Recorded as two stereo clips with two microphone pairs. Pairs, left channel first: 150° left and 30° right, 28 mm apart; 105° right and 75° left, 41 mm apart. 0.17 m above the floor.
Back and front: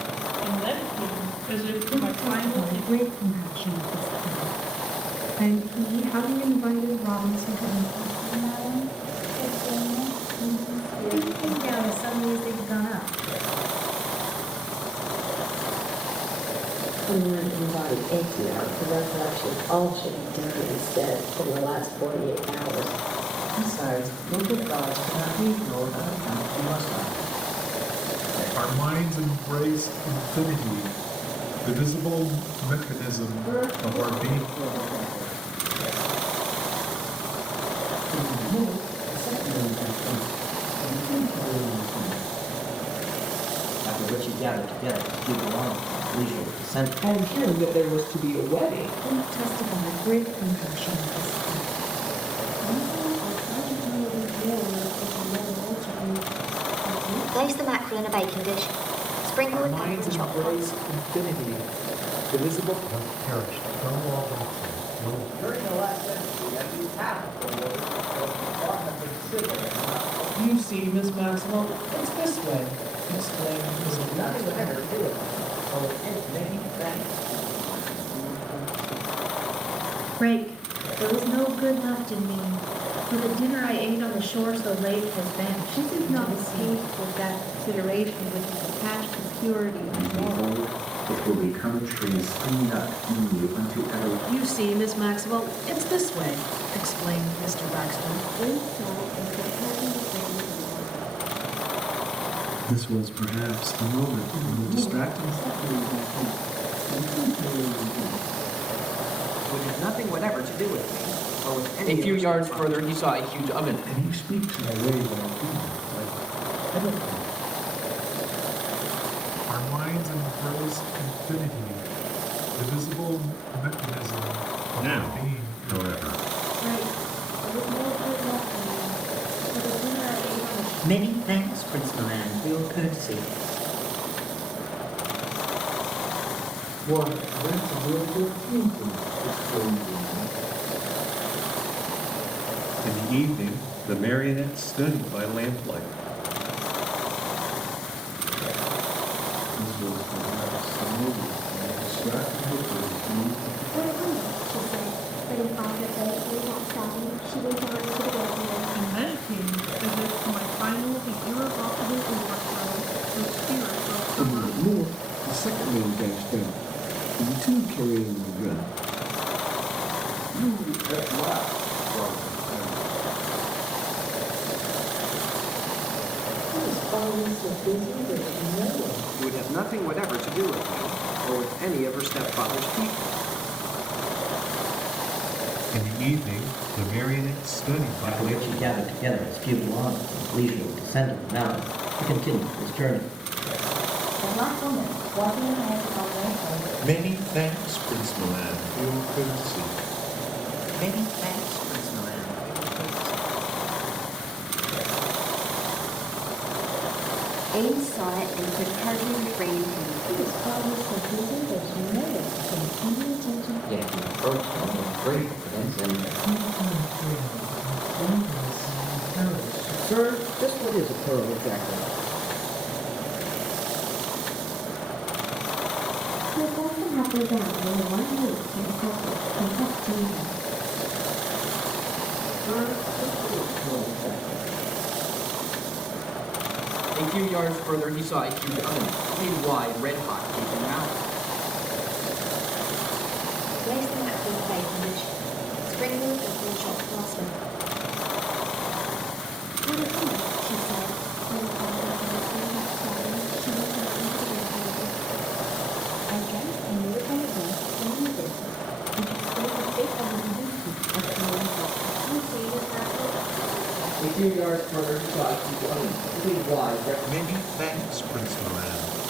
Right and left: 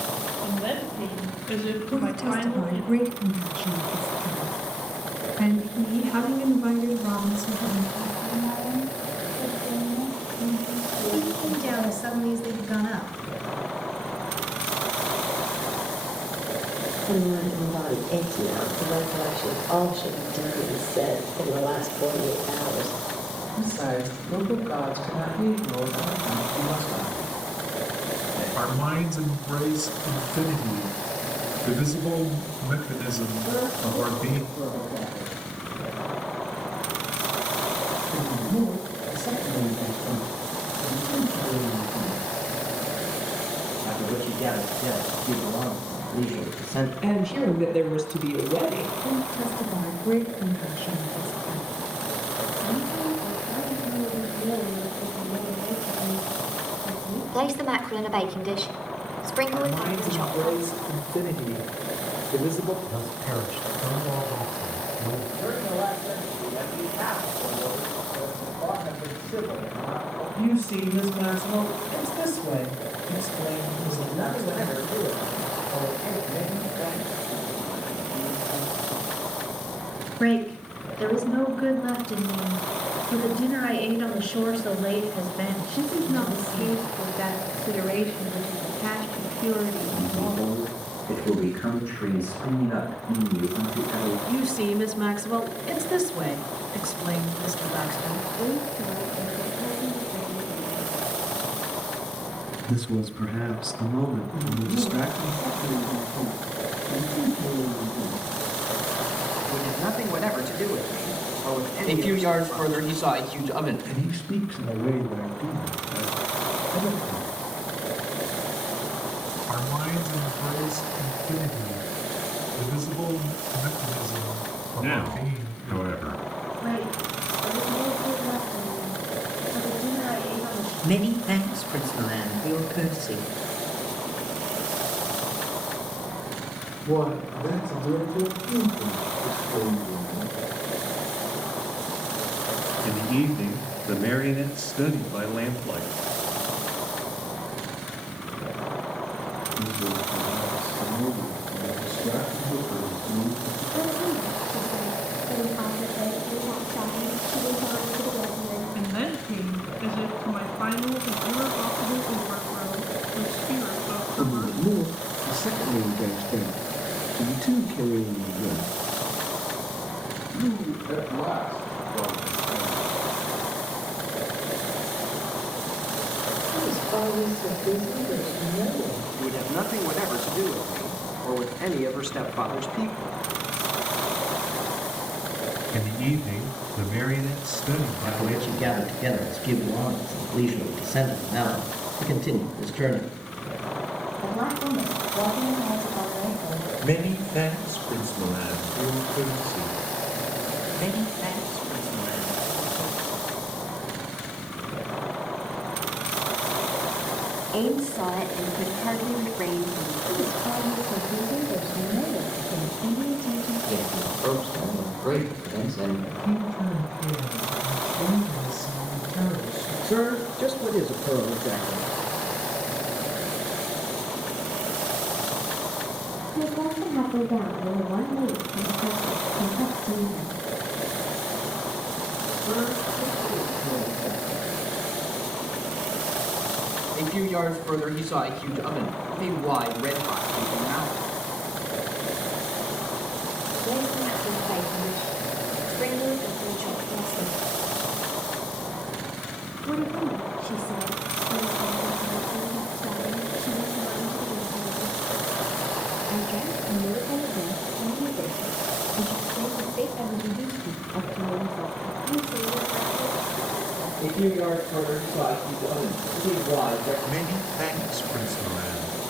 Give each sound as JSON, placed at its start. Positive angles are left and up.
{"t": 0.4, "sound": "a woman speaking", "azimuth_deg": -155, "distance_m": 4.0}
{"t": 1.9, "sound": "a woman speaking", "azimuth_deg": 160, "distance_m": 2.5}
{"t": 7.9, "sound": "a woman speaking", "azimuth_deg": -110, "distance_m": 7.0}
{"t": 11.0, "sound": "a woman speaking", "azimuth_deg": 160, "distance_m": 2.5}
{"t": 17.1, "sound": "a woman speaking", "azimuth_deg": 180, "distance_m": 4.0}
{"t": 23.6, "sound": "a woman speaking", "azimuth_deg": -145, "distance_m": 8.5}
{"t": 26.5, "sound": "a man speaking", "azimuth_deg": -150, "distance_m": 6.0}
{"t": 28.6, "sound": "a man speaking", "azimuth_deg": 160, "distance_m": 2.0}
{"t": 33.4, "sound": "a man speaking", "azimuth_deg": -135, "distance_m": 4.0}
{"t": 38.1, "sound": "a man speaking", "azimuth_deg": 170, "distance_m": 5.5}
{"t": 43.9, "sound": "a man speaking", "azimuth_deg": -100, "distance_m": 4.0}
{"t": 47.0, "sound": "a woman speaking", "azimuth_deg": 160, "distance_m": 5.0}
{"t": 49.0, "sound": "a woman speaking", "azimuth_deg": -105, "distance_m": 2.5}
{"t": 52.6, "sound": "a woman speaking", "azimuth_deg": -125, "distance_m": 2.5}
{"t": 57.3, "sound": "a woman speaking", "azimuth_deg": 15, "distance_m": 1.2}
{"t": 59.5, "sound": "a man speaking", "azimuth_deg": -115, "distance_m": 3.0}
{"t": 62.9, "sound": "a man speaking", "azimuth_deg": 5, "distance_m": 1.4}
{"t": 65.4, "sound": "a man speaking", "azimuth_deg": -110, "distance_m": 6.0}
{"t": 70.4, "sound": "a woman speaking", "azimuth_deg": -105, "distance_m": 4.0}
{"t": 73.8, "sound": "a man speaking", "azimuth_deg": 165, "distance_m": 2.0}
{"t": 76.3, "sound": "a man speaking", "azimuth_deg": -145, "distance_m": 6.5}
{"t": 80.2, "sound": "a woman speaking", "azimuth_deg": -160, "distance_m": 2.5}
{"t": 85.8, "sound": "a woman speaking", "azimuth_deg": -160, "distance_m": 2.5}
{"t": 89.9, "sound": "a man speaking", "azimuth_deg": -105, "distance_m": 7.0}
{"t": 94.3, "sound": "a woman speaking", "azimuth_deg": 110, "distance_m": 1.2}
{"t": 98.4, "sound": "a woman speaking", "azimuth_deg": -130, "distance_m": 2.0}
{"t": 102.7, "sound": "a man speaking", "azimuth_deg": 130, "distance_m": 1.6}
{"t": 104.3, "sound": "a man speaking", "azimuth_deg": -105, "distance_m": 7.0}
{"t": 109.5, "sound": "a man speaking", "azimuth_deg": 140, "distance_m": 1.4}
{"t": 111.9, "sound": "a man speaking", "azimuth_deg": 100, "distance_m": 1.0}
{"t": 113.9, "sound": "a man speaking", "azimuth_deg": -160, "distance_m": 2.5}
{"t": 119.5, "sound": "a man speaking", "azimuth_deg": 30, "distance_m": 1.3}
{"t": 124.8, "sound": "a man speaking", "azimuth_deg": -60, "distance_m": 1.4}
{"t": 126.6, "sound": "a woman speaking", "azimuth_deg": -155, "distance_m": 5.5}
{"t": 130.8, "sound": "a man speaking", "azimuth_deg": 180, "distance_m": 2.5}
{"t": 136.9, "sound": "a man speaking", "azimuth_deg": -120, "distance_m": 6.0}
{"t": 142.8, "sound": "a man speaking", "azimuth_deg": -165, "distance_m": 1.8}
{"t": 149.6, "sound": "a man speaking", "azimuth_deg": -150, "distance_m": 5.0}
{"t": 153.7, "sound": "a woman speaking", "azimuth_deg": -170, "distance_m": 1.8}
{"t": 158.8, "sound": "a woman speaking", "azimuth_deg": -70, "distance_m": 1.8}
{"t": 164.2, "sound": "a man speaking", "azimuth_deg": -120, "distance_m": 1.2}
{"t": 170.3, "sound": "a man speaking", "azimuth_deg": -140, "distance_m": 8.0}
{"t": 176.5, "sound": "a woman speaking", "azimuth_deg": -165, "distance_m": 6.5}
{"t": 179.2, "sound": "a man speaking", "azimuth_deg": -50, "distance_m": 1.1}
{"t": 185.7, "sound": "a man speaking", "azimuth_deg": 60, "distance_m": 1.1}
{"t": 188.1, "sound": "a man speaking", "azimuth_deg": 160, "distance_m": 3.5}
{"t": 194.2, "sound": "a woman speaking", "azimuth_deg": -155, "distance_m": 6.0}
{"t": 196.8, "sound": "a man speaking", "azimuth_deg": -115, "distance_m": 3.0}
{"t": 200.7, "sound": "a man speaking", "azimuth_deg": -80, "distance_m": 1.6}
{"t": 207.5, "sound": "a woman speaking", "azimuth_deg": -75, "distance_m": 1.2}
{"t": 210.1, "sound": "a woman speaking", "azimuth_deg": -160, "distance_m": 4.5}
{"t": 213.7, "sound": "a man speaking", "azimuth_deg": -175, "distance_m": 5.5}
{"t": 216.1, "sound": "a woman speaking", "azimuth_deg": 165, "distance_m": 3.5}
{"t": 219.8, "sound": "a man speaking", "azimuth_deg": 155, "distance_m": 3.0}
{"t": 226.3, "sound": "a woman speaking", "azimuth_deg": -145, "distance_m": 7.0}
{"t": 232.4, "sound": "a man speaking", "azimuth_deg": -105, "distance_m": 6.0}
{"t": 236.9, "sound": "a man speaking", "azimuth_deg": 95, "distance_m": 1.0}
{"t": 243.7, "sound": "a woman speaking", "azimuth_deg": -110, "distance_m": 3.0}
{"t": 249.7, "sound": "a woman speaking", "azimuth_deg": -150, "distance_m": 2.5}
{"t": 256.1, "sound": "a woman speaking", "azimuth_deg": 155, "distance_m": 3.5}
{"t": 262.0, "sound": "a woman speaking", "azimuth_deg": -140, "distance_m": 7.5}
{"t": 264.0, "sound": "a man speaking", "azimuth_deg": -100, "distance_m": 6.5}
{"t": 267.0, "sound": "a man speaking", "azimuth_deg": -20, "distance_m": 1.1}